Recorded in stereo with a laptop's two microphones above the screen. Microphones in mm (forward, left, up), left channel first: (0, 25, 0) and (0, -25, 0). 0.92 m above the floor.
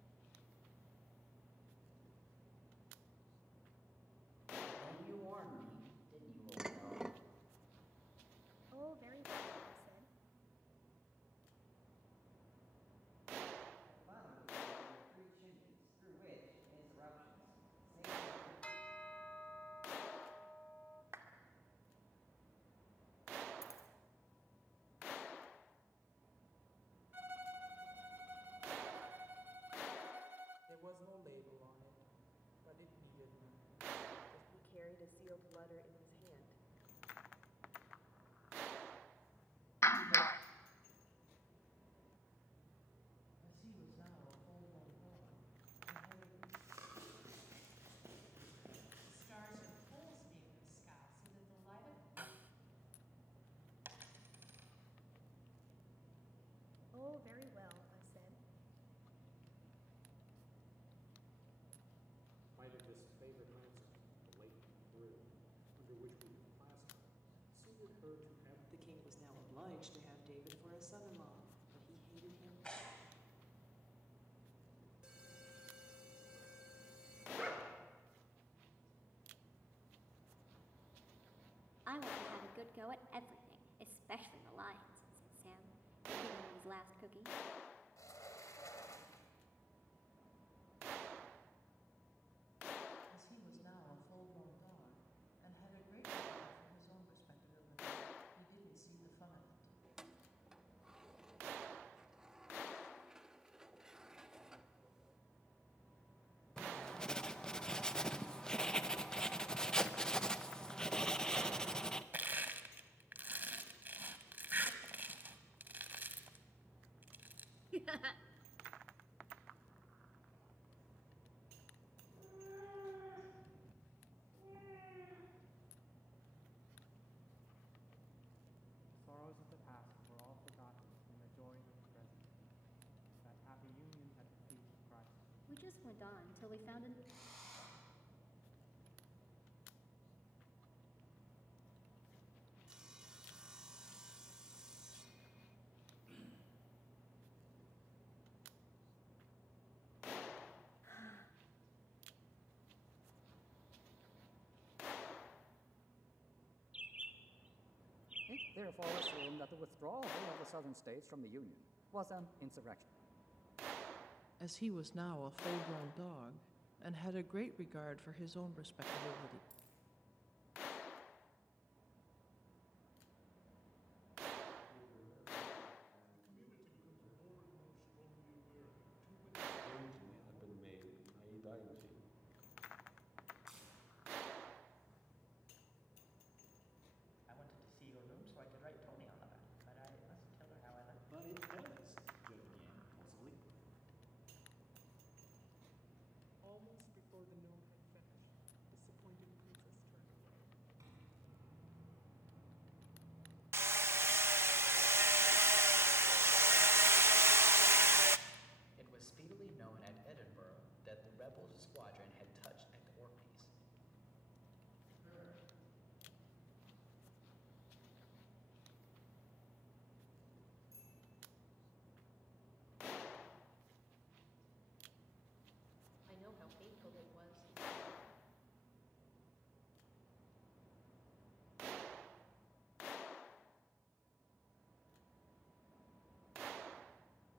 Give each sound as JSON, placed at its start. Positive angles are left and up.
{"t": 4.7, "sound": "a man speaking", "side_deg": -40, "distance_m": 4.0}
{"t": 6.6, "sound": "dishes clattering", "side_deg": -10, "distance_m": 0.6}
{"t": 8.7, "sound": "a woman speaking", "side_deg": -75, "distance_m": 1.4}
{"t": 13.9, "sound": "a man speaking", "side_deg": -50, "distance_m": 6.0}
{"t": 18.6, "sound": "a bell", "side_deg": 20, "distance_m": 0.7}
{"t": 21.1, "sound": "a clap", "side_deg": -55, "distance_m": 2.0}
{"t": 23.6, "sound": "a dropped coin", "side_deg": 75, "distance_m": 2.5}
{"t": 27.1, "sound": "a violin", "side_deg": -35, "distance_m": 1.6}
{"t": 30.7, "sound": "a woman speaking", "side_deg": -75, "distance_m": 3.0}
{"t": 34.5, "sound": "a woman speaking", "side_deg": 30, "distance_m": 3.0}
{"t": 39.8, "sound": "a clap", "side_deg": 55, "distance_m": 0.7}
{"t": 43.4, "sound": "a woman speaking", "side_deg": 30, "distance_m": 5.0}
{"t": 46.5, "sound": "running footsteps", "side_deg": -70, "distance_m": 7.5}
{"t": 49.1, "sound": "a woman speaking", "side_deg": 5, "distance_m": 6.5}
{"t": 52.2, "sound": "a snare drum", "side_deg": -35, "distance_m": 0.8}
{"t": 53.9, "sound": "a dropped coin", "side_deg": -45, "distance_m": 3.0}
{"t": 56.9, "sound": "a woman speaking", "side_deg": -55, "distance_m": 1.7}
{"t": 62.6, "sound": "a man speaking", "side_deg": -65, "distance_m": 2.5}
{"t": 68.7, "sound": "a woman speaking", "side_deg": -10, "distance_m": 3.0}
{"t": 72.6, "sound": "tearing paper", "side_deg": 20, "distance_m": 3.5}
{"t": 75.0, "sound": "an alarm", "side_deg": -15, "distance_m": 3.5}
{"t": 77.4, "sound": "a dog barking", "side_deg": -15, "distance_m": 3.5}
{"t": 81.9, "sound": "a woman speaking", "side_deg": -35, "distance_m": 1.9}
{"t": 88.0, "sound": "a sliding door", "side_deg": 80, "distance_m": 2.0}
{"t": 93.1, "sound": "a woman speaking", "side_deg": 65, "distance_m": 5.0}
{"t": 99.8, "sound": "keys jangling", "side_deg": -10, "distance_m": 1.0}
{"t": 106.6, "sound": "writing", "side_deg": 15, "distance_m": 0.9}
{"t": 112.1, "sound": "crushing", "side_deg": -35, "distance_m": 1.1}
{"t": 117.7, "sound": "laughter", "side_deg": -20, "distance_m": 0.8}
{"t": 122.0, "sound": "a cat meowing", "side_deg": -70, "distance_m": 7.5}
{"t": 128.9, "sound": "a man speaking", "side_deg": 35, "distance_m": 1.2}
{"t": 135.5, "sound": "a woman speaking", "side_deg": 45, "distance_m": 1.6}
{"t": 137.1, "sound": "a drill", "side_deg": 5, "distance_m": 9.5}
{"t": 142.7, "sound": "sawing", "side_deg": -10, "distance_m": 1.0}
{"t": 146.1, "sound": "throat clearing", "side_deg": 10, "distance_m": 8.5}
{"t": 150.8, "sound": "breathing", "side_deg": 55, "distance_m": 0.7}
{"t": 156.7, "sound": "a bird", "side_deg": -20, "distance_m": 0.7}
{"t": 158.3, "sound": "a man speaking", "side_deg": -70, "distance_m": 0.8}
{"t": 164.4, "sound": "a woman speaking", "side_deg": 0, "distance_m": 0.7}
{"t": 169.5, "sound": "a dropped coin", "side_deg": 5, "distance_m": 7.0}
{"t": 174.7, "sound": "a man speaking", "side_deg": 50, "distance_m": 6.0}
{"t": 176.1, "sound": "a man speaking", "side_deg": 5, "distance_m": 4.0}
{"t": 179.6, "sound": "a man speaking", "side_deg": -15, "distance_m": 4.5}
{"t": 183.5, "sound": "tearing paper", "side_deg": -10, "distance_m": 6.5}
{"t": 187.3, "sound": "a man speaking", "side_deg": 20, "distance_m": 6.0}
{"t": 191.1, "sound": "a man speaking", "side_deg": -20, "distance_m": 2.5}
{"t": 196.4, "sound": "a woman speaking", "side_deg": -70, "distance_m": 2.5}
{"t": 200.8, "sound": "a microwave", "side_deg": -75, "distance_m": 7.5}
{"t": 203.5, "sound": "hammering", "side_deg": -45, "distance_m": 0.7}
{"t": 208.8, "sound": "a man speaking", "side_deg": 10, "distance_m": 4.5}
{"t": 214.9, "sound": "a man speaking", "side_deg": -45, "distance_m": 9.5}
{"t": 220.7, "sound": "a bicycle bell", "side_deg": 80, "distance_m": 9.0}
{"t": 226.1, "sound": "a woman speaking", "side_deg": -15, "distance_m": 4.5}